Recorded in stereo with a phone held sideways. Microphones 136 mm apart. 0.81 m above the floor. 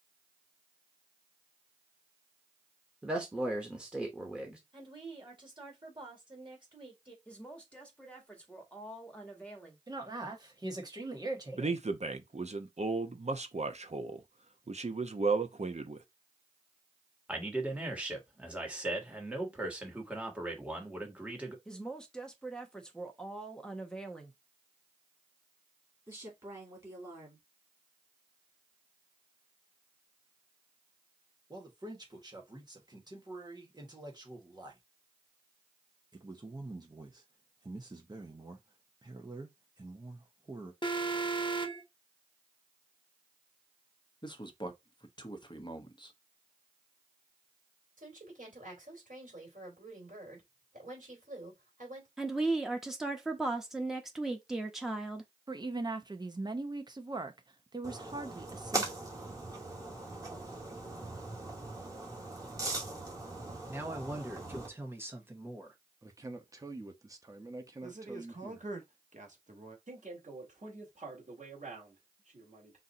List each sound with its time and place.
3.0 s a man speaking: 5° right (ahead or behind), 0.9 m
4.7 s a woman speaking: 35° right (ahead or behind), 1.9 m
7.2 s a woman speaking: 10° left (ahead or behind), 1.6 m
9.9 s a woman speaking: 30° right (ahead or behind), 1.4 m
11.6 s a man speaking: 55° right (ahead or behind), 0.6 m
17.3 s a man speaking: 10° right (ahead or behind), 1.4 m
21.6 s a woman speaking: 5° left (ahead or behind), 0.7 m
26.1 s a woman speaking: 30° right (ahead or behind), 2.5 m
31.5 s a man speaking: 30° right (ahead or behind), 1.4 m
36.1 s a man speaking: 30° right (ahead or behind), 0.7 m
40.8 s an alarm: 35° left (ahead or behind), 0.7 m
44.2 s a man speaking: 35° left (ahead or behind), 0.8 m
48.0 s a woman speaking: 70° right (ahead or behind), 2.5 m
52.2 s a woman speaking: 5° right (ahead or behind), 0.6 m
55.5 s a woman speaking: 30° right (ahead or behind), 0.7 m
57.8 s a splash: 25° right (ahead or behind), 1.2 m
63.7 s a man speaking: 15° right (ahead or behind), 1.1 m
66.0 s a man speaking: 25° right (ahead or behind), 0.7 m
67.8 s a man speaking: 65° right (ahead or behind), 1.2 m
69.9 s a man speaking: 65° right (ahead or behind), 2.0 m